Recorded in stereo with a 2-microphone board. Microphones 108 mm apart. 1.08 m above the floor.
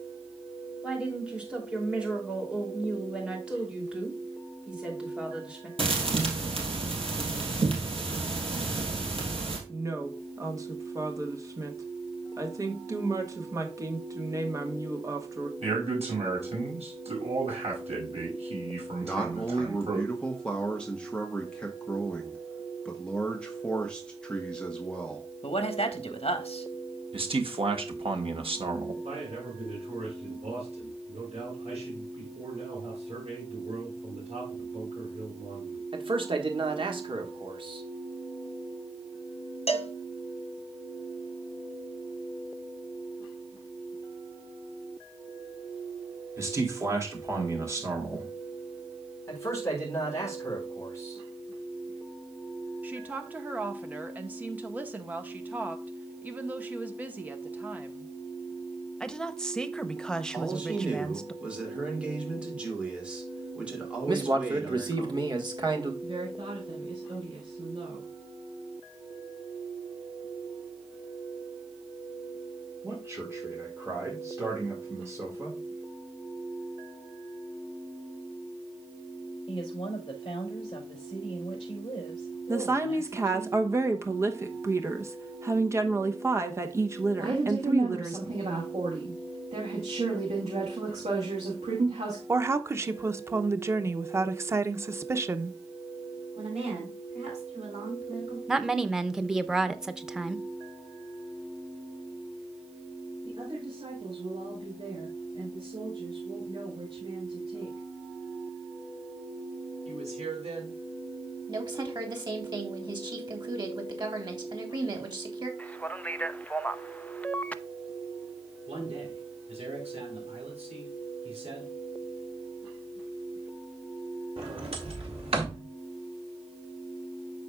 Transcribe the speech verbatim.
Why didn't you stop your miserable old mule when I told you to? He said to Father de Smet. No, answered Father de Smet. I think too much of my king to name my mule after. They are good Samaritans to all the half-dead bait he from time to time. Not only were beautiful flowers and shrubbery kept growing, but large forest trees as well. But what has that to do with us? His teeth flashed upon me in a snarl. If I had never been a tourist in Boston, no doubt I should before now have surveyed the world from the top of the Bunker Hill Monument. At first I did not ask her, of course. His teeth flashed upon me in a snarl. At first I did not ask her, of course. She talked to her oftener and seemed to listen while she talked, even though she was busy at the time. I did not seek her because she was a rich man's daughter. Was that her engagement to Julius, which had always Miss Watford received me as kind of... The very thought of them is odious and low. What church rate? I cried, starting up from the sofa. He is one of the founders of the city in which he lives. The Siamese cats are very prolific breeders, having generally five at each litter I and three litters. Something about forty. There had surely been dreadful exposures of prudent house. Or how could she postpone the journey without exciting suspicion? When a man, perhaps through a long political... Not many men can be abroad at such a time. The other disciples will all be there, and the soldiers won't know which man to take. He was here then? Noakes had heard the same thing when his chief concluded with the government an agreement which secured... Squadron leader, form up. One day, as Eric sat in the pilot's seat, he said...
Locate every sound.
0.8 s a woman speaking: 10° right (ahead or behind), 3 m
5.8 s a thud: 60° right (ahead or behind), 2.5 m
9.7 s a woman speaking: 30° right (ahead or behind), 1.4 m
15.6 s a man speaking: 85° right, 5 m
19.0 s a man speaking: 10° left (ahead or behind), 1.0 m
25.4 s a man speaking: 65° left (ahead or behind), 1.5 m
27.1 s a man speaking: 60° right (ahead or behind), 1.2 m
29.0 s a man speaking: 80° right, 5 m
35.9 s a man speaking: 55° right (ahead or behind), 1.3 m
39.7 s a cowbell: 65° left (ahead or behind), 1.0 m
46.4 s a man speaking: 25° right (ahead or behind), 2.5 m
49.3 s a man speaking: 30° left (ahead or behind), 4 m
52.8 s a woman speaking: 15° right (ahead or behind), 0.9 m
59.0 s a woman speaking: 5° left (ahead or behind), 0.7 m
60.3 s a man speaking: 10° right (ahead or behind), 2.5 m
64.1 s a man speaking: 45° right (ahead or behind), 1.5 m
66.0 s a woman speaking: 55° right (ahead or behind), 4.5 m
72.8 s a man speaking: 25° right (ahead or behind), 1.8 m
79.5 s a woman speaking: 45° left (ahead or behind), 4.5 m
82.5 s a woman speaking: 25° right (ahead or behind), 0.9 m
87.2 s a woman speaking: 75° right (ahead or behind), 2.0 m
92.3 s a woman speaking: 25° right (ahead or behind), 0.6 m
96.3 s a woman speaking: 85° right, 5.5 m
98.5 s a woman speaking: 5° right (ahead or behind), 0.5 m
103.2 s a woman speaking: 55° right (ahead or behind), 5 m
109.8 s a woman speaking: 75° right (ahead or behind), 4 m
111.5 s a woman speaking: 45° right (ahead or behind), 1.9 m
115.6 s a man speaking: 15° left (ahead or behind), 0.5 m
118.7 s a man speaking: 75° right (ahead or behind), 3.5 m
124.4 s a sliding door: 65° right (ahead or behind), 2 m